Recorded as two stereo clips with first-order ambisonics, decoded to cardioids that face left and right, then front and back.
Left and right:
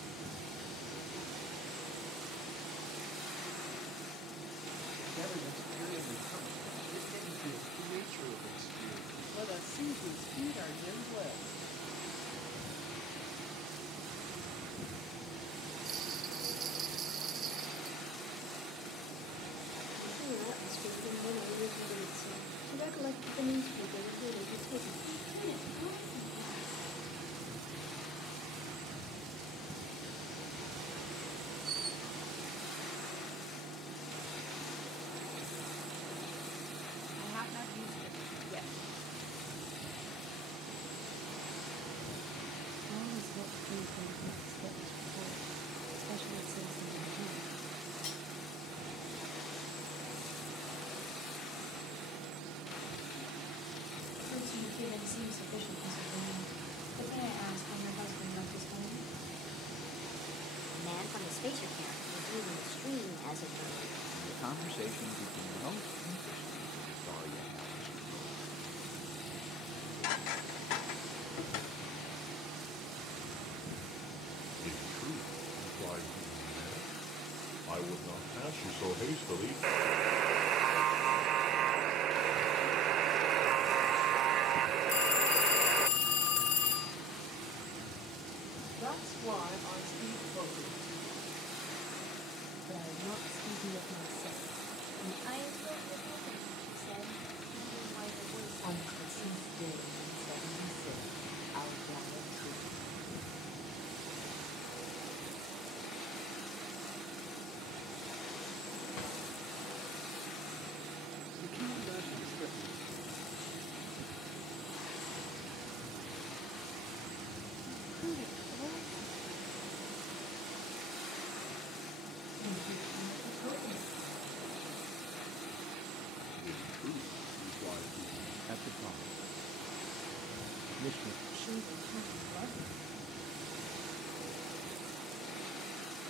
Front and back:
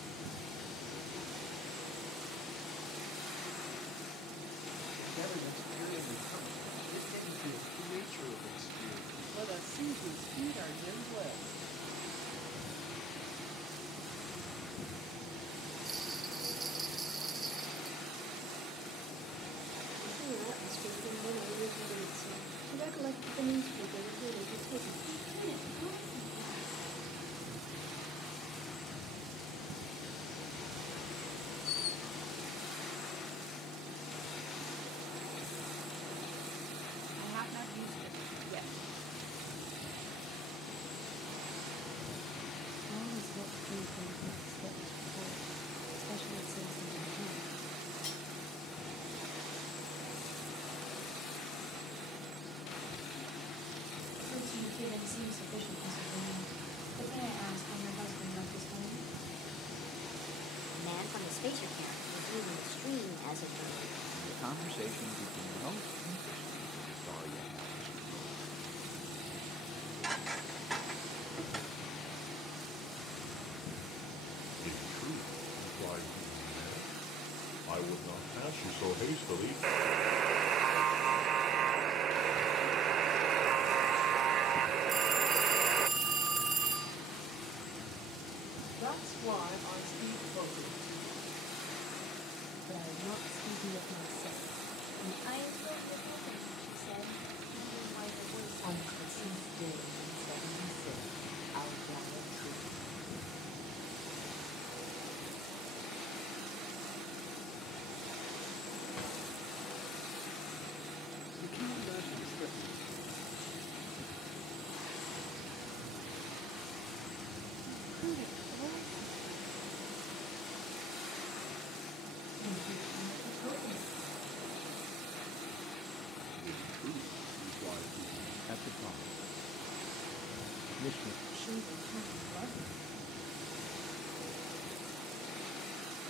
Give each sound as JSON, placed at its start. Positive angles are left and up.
{"t": 5.0, "sound": "a man speaking", "azimuth_deg": 5, "distance_m": 3.5}
{"t": 7.8, "sound": "a man speaking", "azimuth_deg": -55, "distance_m": 1.9}
{"t": 9.3, "sound": "a woman speaking", "azimuth_deg": 135, "distance_m": 1.1}
{"t": 15.8, "sound": "a bell", "azimuth_deg": -110, "distance_m": 0.6}
{"t": 20.0, "sound": "a woman speaking", "azimuth_deg": 125, "distance_m": 2.5}
{"t": 25.0, "sound": "a woman speaking", "azimuth_deg": 70, "distance_m": 7.5}
{"t": 30.5, "sound": "a squeak", "azimuth_deg": -25, "distance_m": 1.6}
{"t": 37.2, "sound": "a woman speaking", "azimuth_deg": 175, "distance_m": 1.4}
{"t": 42.9, "sound": "a woman speaking", "azimuth_deg": -80, "distance_m": 1.5}
{"t": 48.0, "sound": "cutlery clinking", "azimuth_deg": 45, "distance_m": 3.5}
{"t": 54.2, "sound": "a woman speaking", "azimuth_deg": 85, "distance_m": 5.0}
{"t": 60.7, "sound": "a woman speaking", "azimuth_deg": 25, "distance_m": 2.5}
{"t": 64.1, "sound": "a man speaking", "azimuth_deg": 95, "distance_m": 0.6}
{"t": 69.6, "sound": "dishes clattering", "azimuth_deg": 95, "distance_m": 1.1}
{"t": 74.6, "sound": "a man speaking", "azimuth_deg": 20, "distance_m": 2.5}
{"t": 79.6, "sound": "a buzzer", "azimuth_deg": -130, "distance_m": 0.7}
{"t": 84.9, "sound": "a phone ringing", "azimuth_deg": 100, "distance_m": 2.5}
{"t": 88.7, "sound": "a woman speaking", "azimuth_deg": 15, "distance_m": 4.5}
{"t": 92.7, "sound": "a woman speaking", "azimuth_deg": 25, "distance_m": 1.1}
{"t": 95.2, "sound": "a woman speaking", "azimuth_deg": -20, "distance_m": 4.0}
{"t": 98.6, "sound": "a woman speaking", "azimuth_deg": 40, "distance_m": 3.5}
{"t": 109.0, "sound": "a gunshot", "azimuth_deg": 60, "distance_m": 7.0}
{"t": 111.4, "sound": "a man speaking", "azimuth_deg": -35, "distance_m": 1.7}
{"t": 117.7, "sound": "a woman speaking", "azimuth_deg": 175, "distance_m": 1.1}
{"t": 122.4, "sound": "a woman speaking", "azimuth_deg": 50, "distance_m": 9.5}
{"t": 126.4, "sound": "a man speaking", "azimuth_deg": 125, "distance_m": 1.3}
{"t": 128.5, "sound": "a man speaking", "azimuth_deg": -55, "distance_m": 0.7}
{"t": 131.2, "sound": "a woman speaking", "azimuth_deg": -105, "distance_m": 2.0}